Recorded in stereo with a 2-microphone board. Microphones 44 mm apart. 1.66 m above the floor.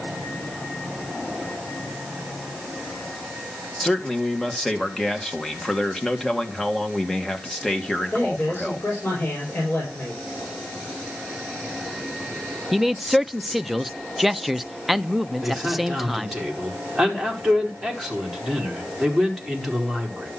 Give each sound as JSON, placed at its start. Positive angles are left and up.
{"t": 3.8, "sound": "a man speaking", "side_deg": 10, "distance_m": 1.8}
{"t": 8.1, "sound": "a man speaking", "side_deg": 50, "distance_m": 6.0}
{"t": 12.7, "sound": "a man speaking", "side_deg": 0, "distance_m": 0.6}
{"t": 15.4, "sound": "a man speaking", "side_deg": -5, "distance_m": 4.0}